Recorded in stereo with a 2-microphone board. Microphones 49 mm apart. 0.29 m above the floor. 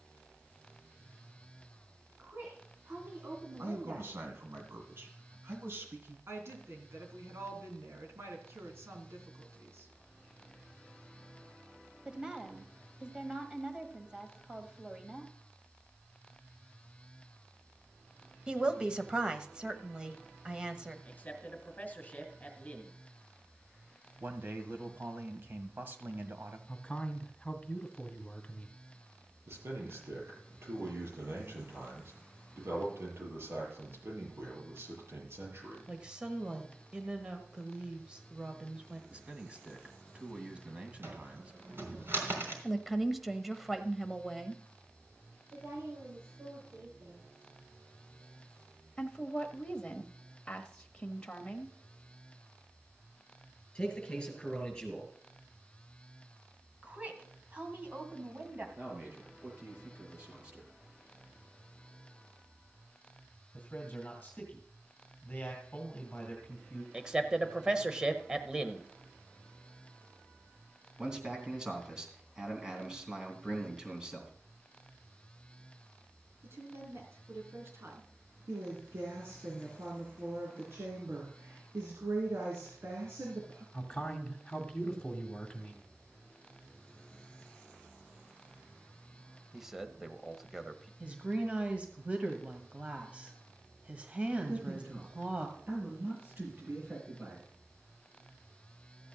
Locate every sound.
2.2 s a woman speaking: 45° right (ahead or behind), 2.5 m
3.6 s a man speaking: 60° right (ahead or behind), 2 m
6.3 s a woman speaking: 65° right (ahead or behind), 3 m
12.1 s a woman speaking: 15° right (ahead or behind), 1.7 m
18.5 s a woman speaking: 20° right (ahead or behind), 1.1 m
21.1 s a man speaking: 35° left (ahead or behind), 2 m
24.2 s a man speaking: 45° right (ahead or behind), 1.6 m
26.7 s a man speaking: 20° left (ahead or behind), 1.7 m
29.5 s a man speaking: 60° right (ahead or behind), 6.5 m
35.9 s a woman speaking: 20° right (ahead or behind), 1.4 m
39.1 s a man speaking: 25° right (ahead or behind), 1.9 m
41.0 s a cupboard door: 55° right (ahead or behind), 3.5 m
42.6 s a woman speaking: centre (ahead or behind), 1.1 m
45.5 s a woman speaking: 60° right (ahead or behind), 5.5 m
49.0 s a woman speaking: 20° left (ahead or behind), 0.9 m
53.8 s a man speaking: 15° left (ahead or behind), 5 m
56.8 s a woman speaking: 30° right (ahead or behind), 2.5 m
58.8 s a man speaking: 30° right (ahead or behind), 5.5 m
63.5 s a man speaking: 25° left (ahead or behind), 2.5 m
66.9 s a man speaking: 15° right (ahead or behind), 0.9 m
71.0 s a man speaking: 15° right (ahead or behind), 3 m
76.4 s a woman speaking: 60° right (ahead or behind), 3.5 m
78.5 s a woman speaking: 60° right (ahead or behind), 3 m
83.7 s a man speaking: 15° left (ahead or behind), 2 m
89.5 s a man speaking: 5° right (ahead or behind), 1.1 m
91.0 s a woman speaking: 25° right (ahead or behind), 1.7 m
94.5 s a man speaking: 45° right (ahead or behind), 6.5 m